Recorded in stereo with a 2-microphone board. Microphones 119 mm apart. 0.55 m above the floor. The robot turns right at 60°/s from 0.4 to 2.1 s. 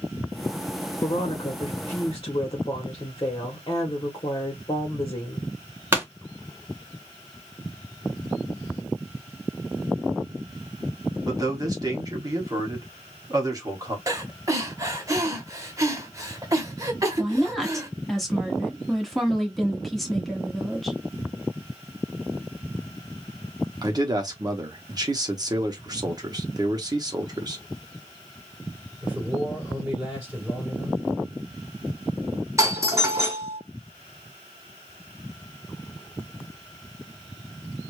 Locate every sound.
1.0 s a woman speaking: 60° left, 1.0 m; by 5.5 s 125° left, 1.0 m
5.9 s a pop: 20° right (ahead or behind), 2 m
11.2 s a man speaking: 30° right (ahead or behind), 1.5 m
14.1 s breathing: 30° right (ahead or behind), 0.9 m
17.2 s a woman speaking: centre (ahead or behind), 1.2 m
23.8 s a man speaking: 35° right (ahead or behind), 0.8 m
29.0 s a man speaking: 10° right (ahead or behind), 3 m
32.6 s a doorbell: 25° right (ahead or behind), 1.3 m